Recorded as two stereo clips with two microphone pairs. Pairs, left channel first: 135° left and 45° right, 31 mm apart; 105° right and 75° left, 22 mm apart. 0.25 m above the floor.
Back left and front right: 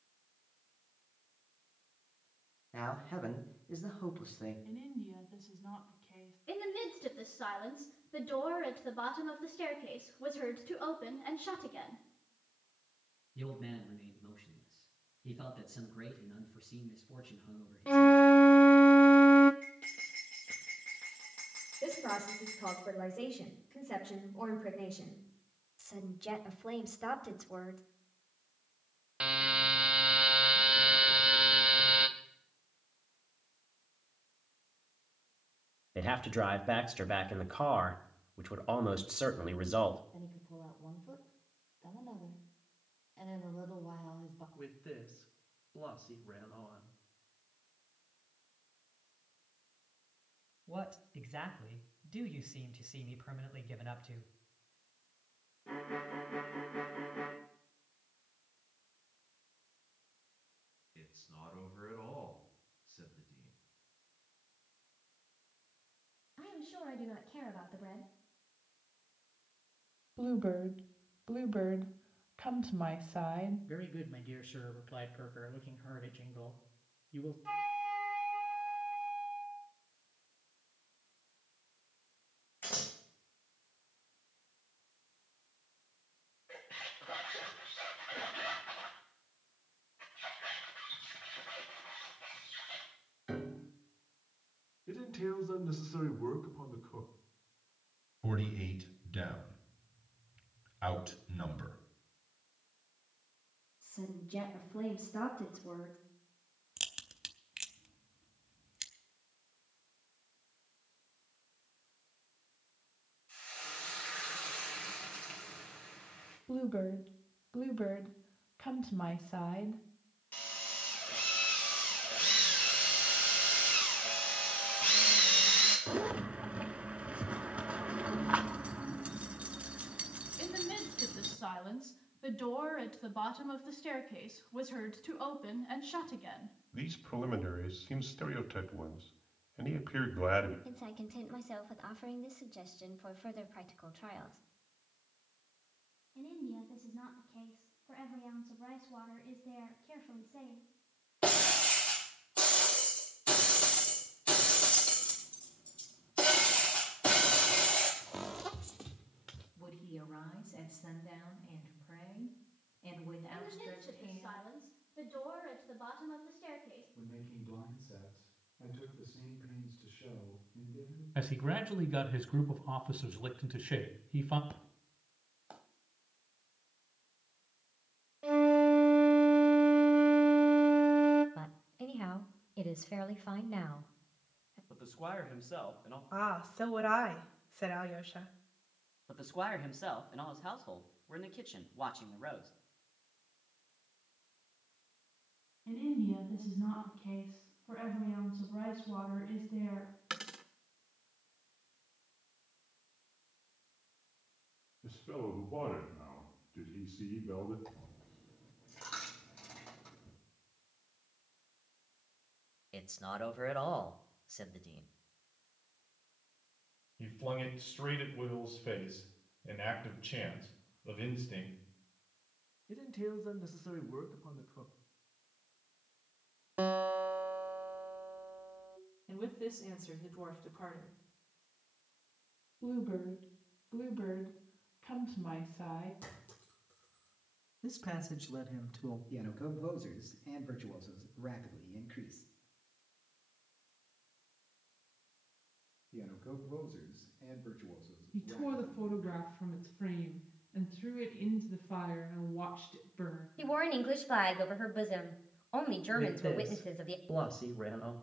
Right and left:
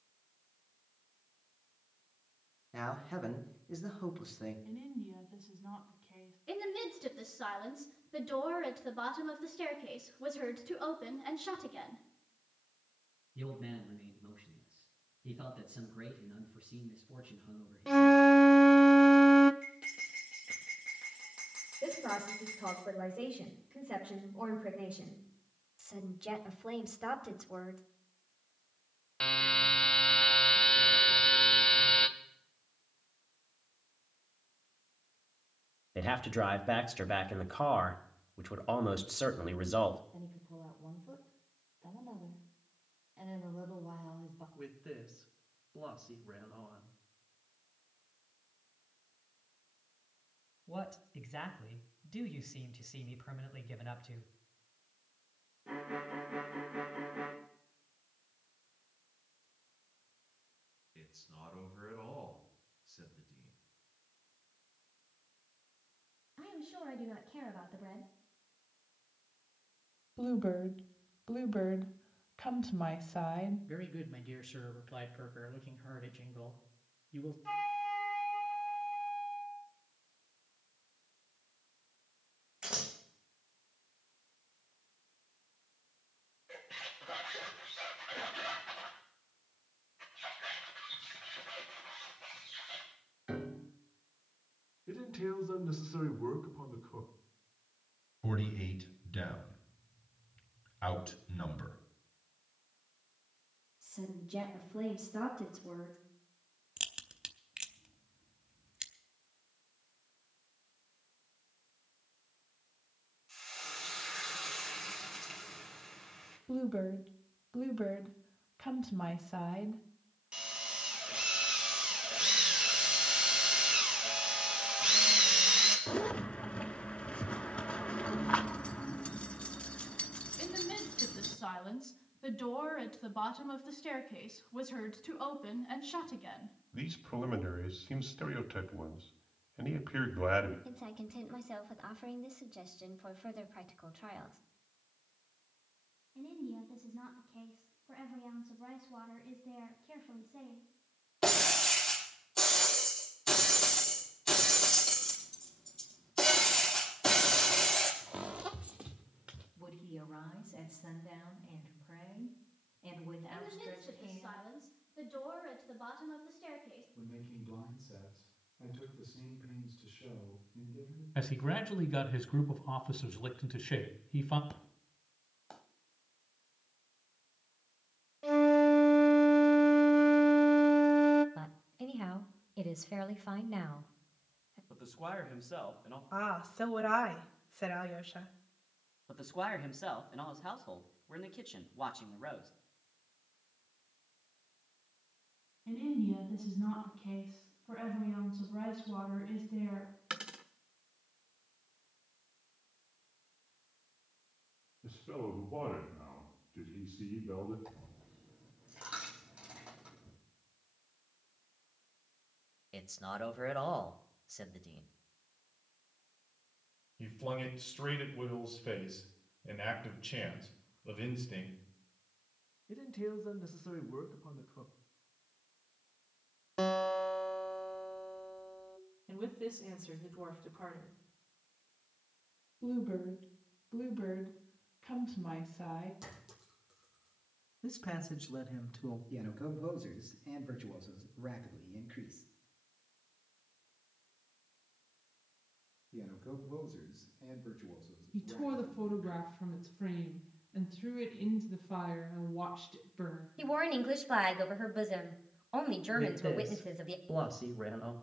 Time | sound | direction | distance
2.7 | a man speaking | 160° left | 2.5 m
4.7 | a woman speaking | 55° left | 2.5 m
6.5 | a woman speaking | 150° left | 3.5 m
13.3 | a man speaking | 70° left | 5.5 m
17.9 | a flute | straight behind | 0.6 m
19.6 | cutlery clinking | 105° left | 5 m
21.8 | a woman speaking | 80° left | 6.5 m
25.8 | a woman speaking | 55° left | 1.7 m
29.2 | a buzzer | 80° right | 1.1 m
36.0 | a man speaking | 10° left | 0.9 m
40.1 | a woman speaking | 90° left | 6.5 m
44.5 | a woman speaking | 125° left | 3.5 m
50.7 | a man speaking | 40° right | 1.6 m
55.7 | a violin | 100° left | 3 m
61.0 | a man speaking | 155° left | 4 m
66.4 | a woman speaking | 100° left | 1.8 m
70.2 | a woman speaking | 40° right | 1.2 m
73.7 | a man speaking | 165° left | 3.5 m
77.5 | a flute | 50° right | 0.6 m
82.6 | scissors | 125° left | 3.5 m
86.5 | a squeak | 150° left | 5 m
93.3 | a piano | 50° left | 2.5 m
94.9 | a man speaking | 65° left | 2.0 m
98.2 | a man speaking | 115° right | 2.5 m
103.8 | a woman speaking | 130° left | 9.5 m
106.8 | a crack | 35° left | 0.7 m
113.3 | frying | 170° left | 3.5 m
116.5 | a woman speaking | 135° left | 1.5 m
120.3 | a drill | 115° left | 3 m
125.9 | a zipper | 90° right | 0.9 m
130.4 | a woman speaking | 165° right | 2.5 m
136.7 | a man speaking | 80° left | 1.6 m
140.7 | a woman speaking | 55° left | 1.2 m
146.2 | a woman speaking | 110° left | 2.5 m
151.2 | breaking glass | straight behind | 4.5 m
158.0 | footsteps | 55° left | 0.9 m
159.6 | a woman speaking | 105° left | 8 m
163.3 | a woman speaking | 155° left | 10 m
166.9 | a man speaking | 160° left | 8 m
171.2 | a man speaking | 75° right | 1.6 m
174.5 | an explosion | 40° right | 1.2 m
178.2 | a flute | 20° right | 0.6 m
181.3 | a woman speaking | 150° left | 1.1 m
184.7 | a man speaking | 160° left | 1.3 m
186.1 | a woman speaking | 170° right | 1.5 m
189.1 | a man speaking | 165° right | 1.6 m
195.7 | a woman speaking | 175° left | 8.5 m
200.1 | a dropped coin | 40° left | 1.0 m
204.8 | a man speaking | 110° left | 6.5 m
207.7 | a dropped coin | 90° left | 4.5 m
212.7 | a man speaking | 165° left | 1.0 m
217.0 | a man speaking | straight behind | 5 m
222.7 | a man speaking | 145° right | 1.7 m
226.6 | a guitar | 45° right | 0.6 m
229.1 | a woman speaking | 105° left | 6 m
232.6 | a woman speaking | 165° left | 6.5 m
236.0 | a clink | 130° left | 5 m
237.6 | a man speaking | 145° right | 2.5 m
239.1 | a man speaking | 100° left | 3.5 m
245.9 | a man speaking | 150° left | 9.5 m
248.1 | a woman speaking | 155° left | 6.5 m
253.4 | a woman speaking | 120° left | 1.7 m
255.9 | a woman speaking | 155° left | 1.4 m